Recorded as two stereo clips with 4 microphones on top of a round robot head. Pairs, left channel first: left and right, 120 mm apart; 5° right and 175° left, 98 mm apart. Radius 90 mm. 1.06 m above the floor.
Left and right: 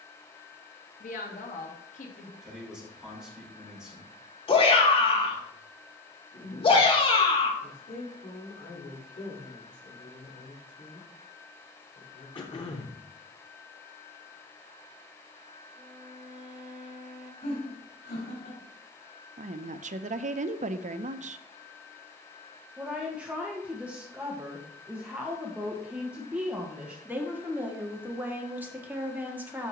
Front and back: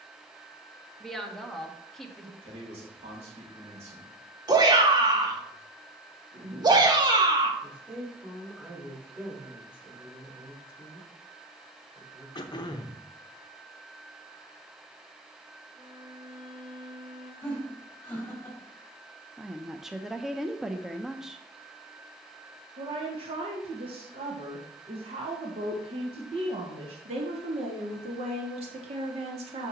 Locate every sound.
1.0 s a woman speaking: 80° left, 2.0 m
2.4 s a man speaking: 175° right, 4.5 m
4.5 s a shout: 135° left, 2.5 m
7.6 s a woman speaking: 95° left, 5.5 m
12.3 s throat clearing: 40° left, 1.0 m
15.8 s a violin: 170° right, 2 m
17.4 s laughter: 65° left, 5 m
19.4 s a woman speaking: 100° right, 0.6 m
22.8 s a woman speaking: 170° right, 1.5 m
27.1 s a woman speaking: 165° right, 1.8 m